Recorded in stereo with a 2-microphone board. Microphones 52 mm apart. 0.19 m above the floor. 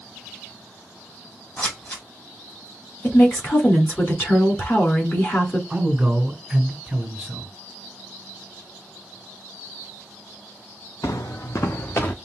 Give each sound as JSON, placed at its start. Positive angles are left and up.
{"t": 1.6, "sound": "scissors", "side_deg": 40, "distance_m": 4.5}
{"t": 3.0, "sound": "a woman speaking", "side_deg": 40, "distance_m": 2.0}
{"t": 5.7, "sound": "a man speaking", "side_deg": -10, "distance_m": 2.0}
{"t": 11.0, "sound": "footsteps", "side_deg": 75, "distance_m": 0.5}